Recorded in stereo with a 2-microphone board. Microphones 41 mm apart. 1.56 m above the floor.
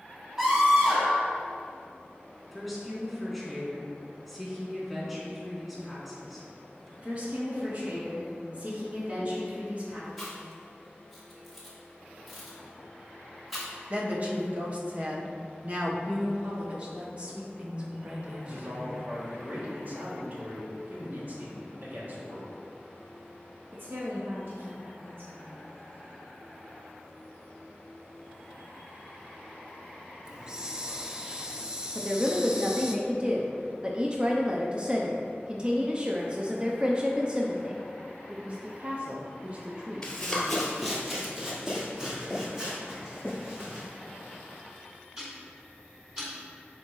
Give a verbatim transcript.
Thirsty the fur trader, seeking adventure through these passes. Thirsty the fur trader, seeking adventure through these passes. Then the chief ghost said, "Now, you Popovich, let the sweet things we bring in." This is all part of the great and salvatory human instinct against war. It's very hard to keep that concept. But there really was nothing they could do, but each write a letter to Senator, containing assurances of their friendship and sympathy. It was the castle which the tree.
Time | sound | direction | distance
0.4 | a scream | 15° right (ahead or behind) | 2.0 m
2.5 | a woman speaking | 5° right (ahead or behind) | 2.5 m
7.0 | a woman speaking | 30° right (ahead or behind) | 2.5 m
10.2 | chewing | centre (ahead or behind) | 2 m
13.9 | a woman speaking | 35° right (ahead or behind) | 1.1 m
16.1 | a woman speaking | 30° right (ahead or behind) | 1.6 m
18.4 | a woman speaking | 45° right (ahead or behind) | 2.5 m
23.7 | a woman speaking | 60° right (ahead or behind) | 1.0 m
30.2 | a hiss | 20° right (ahead or behind) | 0.5 m
31.9 | a woman speaking | 25° right (ahead or behind) | 0.6 m
38.3 | a woman speaking | 35° right (ahead or behind) | 0.6 m
40.0 | running footsteps | 15° left (ahead or behind) | 1.6 m
45.2 | ticking | 25° right (ahead or behind) | 2.5 m